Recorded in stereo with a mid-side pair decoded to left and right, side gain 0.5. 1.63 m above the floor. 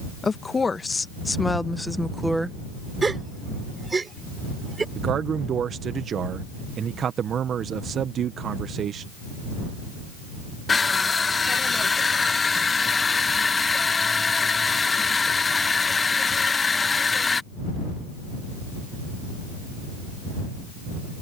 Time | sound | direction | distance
0.2 | a woman speaking | 30° left | ?
3.0 | a gasp | 30° right | ?
5.0 | a man speaking | 50° right | ?
10.7 | crushing | 25° left | ?